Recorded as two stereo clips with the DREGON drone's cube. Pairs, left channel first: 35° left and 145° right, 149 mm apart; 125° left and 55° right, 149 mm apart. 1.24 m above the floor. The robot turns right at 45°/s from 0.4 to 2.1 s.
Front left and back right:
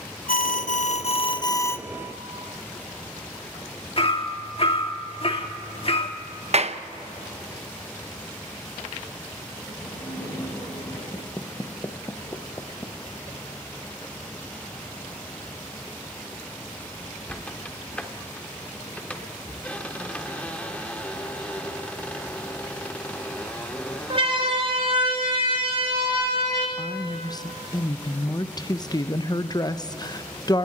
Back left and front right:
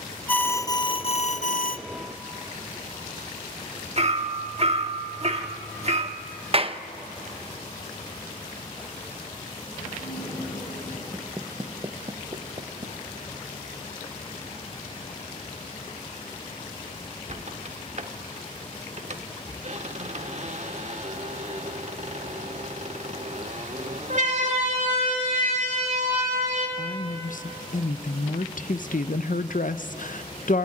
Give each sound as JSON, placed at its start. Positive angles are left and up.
{"t": 0.3, "sound": "an alarm", "azimuth_deg": 45, "distance_m": 0.8}
{"t": 4.0, "sound": "hammering", "azimuth_deg": -15, "distance_m": 1.5}
{"t": 6.5, "sound": "a clap", "azimuth_deg": -105, "distance_m": 0.8}
{"t": 9.8, "sound": "dishes clattering", "azimuth_deg": 115, "distance_m": 7.0}
{"t": 11.1, "sound": "footsteps", "azimuth_deg": 5, "distance_m": 1.2}
{"t": 17.3, "sound": "a squeak", "azimuth_deg": -45, "distance_m": 1.2}
{"t": 24.1, "sound": "a siren", "azimuth_deg": -95, "distance_m": 2.5}
{"t": 26.8, "sound": "a woman speaking", "azimuth_deg": 95, "distance_m": 0.8}